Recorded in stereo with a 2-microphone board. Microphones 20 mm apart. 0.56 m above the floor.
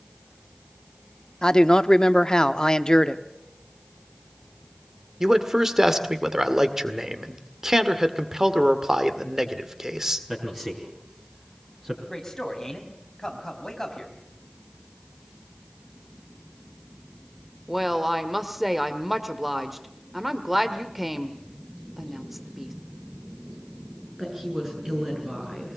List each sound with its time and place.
1.4 s a man speaking: 35° left (ahead or behind), 0.8 m
5.2 s a man speaking: 25° right (ahead or behind), 1.7 m
10.3 s a man speaking: 25° right (ahead or behind), 4 m
12.1 s a man speaking: 20° left (ahead or behind), 4 m
17.7 s a woman speaking: 10° right (ahead or behind), 1.3 m
24.2 s a woman speaking: 20° right (ahead or behind), 7.5 m